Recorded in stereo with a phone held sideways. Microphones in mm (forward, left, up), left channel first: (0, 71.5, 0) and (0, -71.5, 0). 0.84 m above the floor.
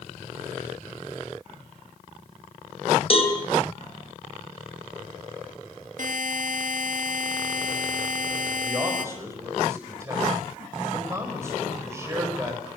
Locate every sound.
3.1 s a cowbell: 40° left (ahead or behind), 2.5 m
6.0 s a buzzer: 65° right (ahead or behind), 1.8 m
8.7 s a man speaking: 20° right (ahead or behind), 5 m